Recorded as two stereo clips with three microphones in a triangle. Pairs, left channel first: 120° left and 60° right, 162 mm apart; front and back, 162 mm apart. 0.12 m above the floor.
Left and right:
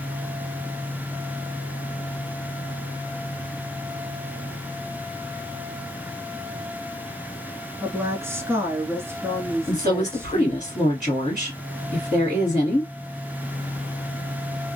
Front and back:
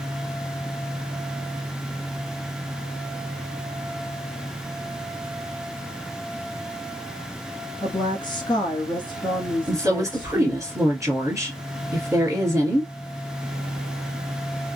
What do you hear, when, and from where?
7.8 s a woman speaking: 5° right, 1.2 m
9.7 s a woman speaking: 135° left, 1.7 m